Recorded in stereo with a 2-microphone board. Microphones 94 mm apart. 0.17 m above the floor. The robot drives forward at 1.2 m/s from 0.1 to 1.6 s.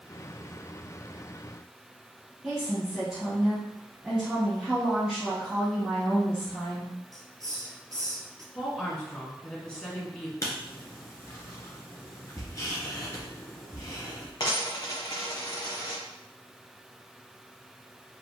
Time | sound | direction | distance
2.4 | a woman speaking | 10° right (ahead or behind) | 2.0 m
7.1 | a hiss | 40° right (ahead or behind) | 1.0 m
8.5 | a woman speaking | 10° left (ahead or behind) | 2.0 m
10.4 | writing | 35° left (ahead or behind) | 1.3 m
14.4 | a dropped coin | 45° left (ahead or behind) | 1.2 m